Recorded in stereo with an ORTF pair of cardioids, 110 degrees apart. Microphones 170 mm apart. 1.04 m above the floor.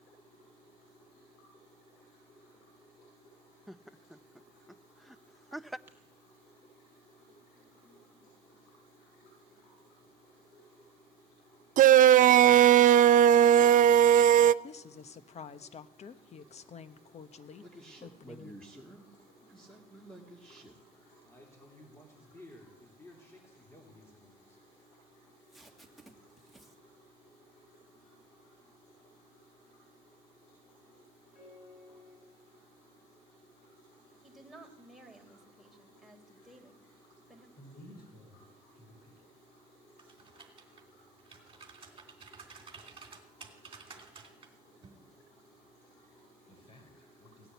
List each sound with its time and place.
3.7 s laughter: straight ahead, 0.5 m
5.9 s tapping: 15° right, 4 m
11.8 s a shout: 50° right, 0.6 m
14.6 s a woman speaking: 40° left, 1.0 m
17.6 s a man speaking: 5° left, 2.5 m
21.2 s a man speaking: 15° left, 3.5 m
25.3 s tape being pulled: straight ahead, 2.5 m
31.4 s a piano: 55° left, 9 m
34.2 s a woman speaking: straight ahead, 4 m
37.6 s a man speaking: 60° left, 10 m
40.0 s typing on a keyboard: 30° right, 3 m
46.5 s a man speaking: 35° left, 6 m